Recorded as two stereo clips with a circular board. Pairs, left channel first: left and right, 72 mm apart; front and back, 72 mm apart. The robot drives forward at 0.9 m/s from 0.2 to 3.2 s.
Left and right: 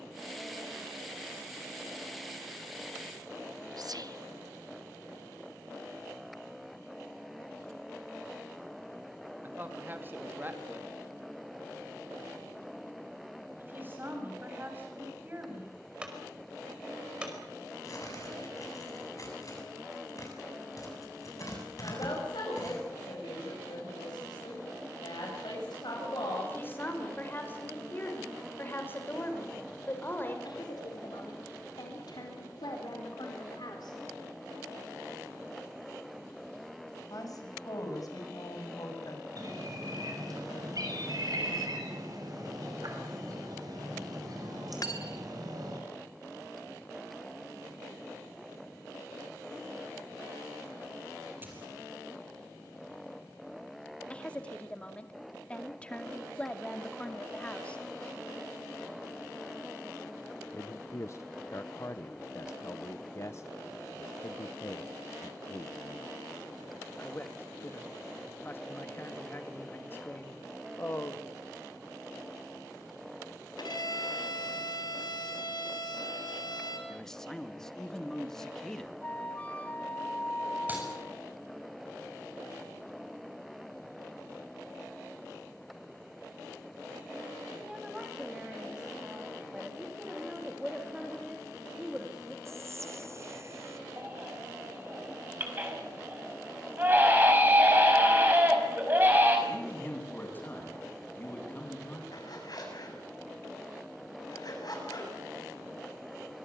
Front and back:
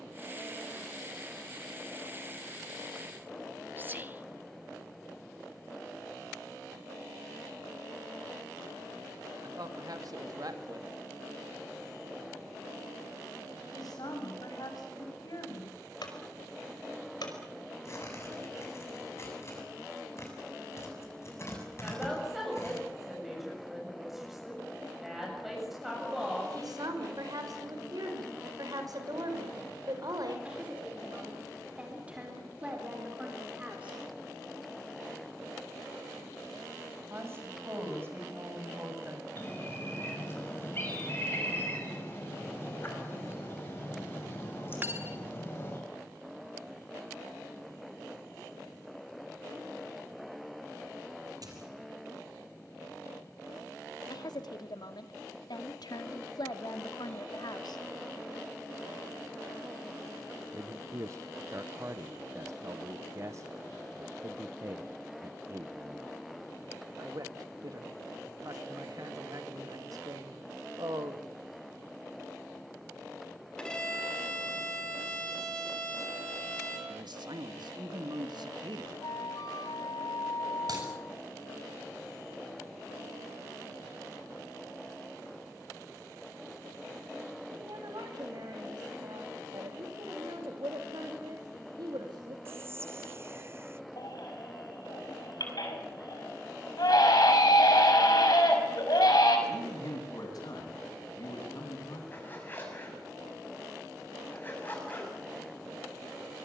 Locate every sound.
3.8 s whispering: 120° right, 0.9 m
9.4 s a man speaking: 150° right, 2.5 m
13.6 s a woman speaking: 30° right, 7.5 m
16.0 s a clunk: 15° right, 5 m
17.9 s tearing paper: 50° left, 7.5 m
21.8 s a woman speaking: 90° left, 7.5 m
26.4 s a woman speaking: 150° left, 5.5 m
30.4 s a woman speaking: 105° left, 4.5 m
37.1 s a woman speaking: 125° left, 6.5 m
39.4 s a bird: 60° right, 6 m
44.8 s cutlery clinking: 120° left, 2 m
51.4 s a dropped coin: 155° right, 5.5 m
54.1 s a woman speaking: 15° left, 2.5 m
60.5 s a man speaking: 135° left, 0.8 m
67.0 s a man speaking: 150° left, 2.5 m
73.6 s a violin: 75° left, 5 m
76.9 s a man speaking: 175° left, 1.8 m
79.0 s a flute: 20° left, 2 m
80.7 s a clap: 155° right, 7.5 m
87.5 s a woman speaking: 170° right, 3 m
92.5 s whispering: 130° right, 0.8 m
94.0 s a baby crying: 30° right, 5.5 m
99.5 s a man speaking: 25° left, 8.5 m
102.1 s a zipper: 60° left, 7.5 m